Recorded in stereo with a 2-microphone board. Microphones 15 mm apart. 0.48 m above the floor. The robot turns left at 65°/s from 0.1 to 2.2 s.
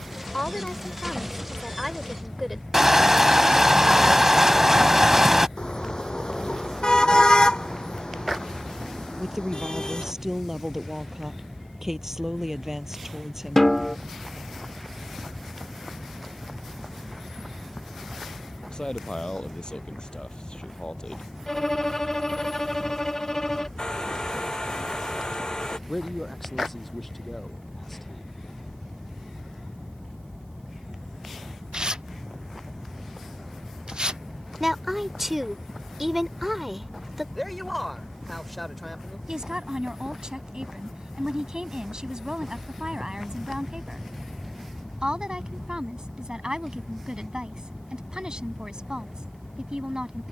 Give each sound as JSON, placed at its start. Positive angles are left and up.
{"t": 0.3, "sound": "a woman speaking", "azimuth_deg": 105}
{"t": 2.7, "sound": "crushing", "side_deg": -30}
{"t": 5.6, "sound": "a car horn", "side_deg": 55}
{"t": 9.2, "sound": "a woman speaking", "side_deg": -25}
{"t": 13.6, "sound": "a snare drum", "side_deg": 20}
{"t": 18.7, "sound": "a man speaking", "side_deg": 70}
{"t": 21.5, "sound": "a violin", "side_deg": 35}
{"t": 23.8, "sound": "a hair dryer", "side_deg": 65}
{"t": 25.9, "sound": "a man speaking", "side_deg": 20}
{"t": 31.7, "sound": "tearing paper", "side_deg": -65}
{"t": 34.6, "sound": "a woman speaking", "side_deg": -15}
{"t": 37.4, "sound": "a man speaking", "side_deg": 10}
{"t": 39.3, "sound": "a woman speaking", "side_deg": -55}
{"t": 45.0, "sound": "a woman speaking", "side_deg": -65}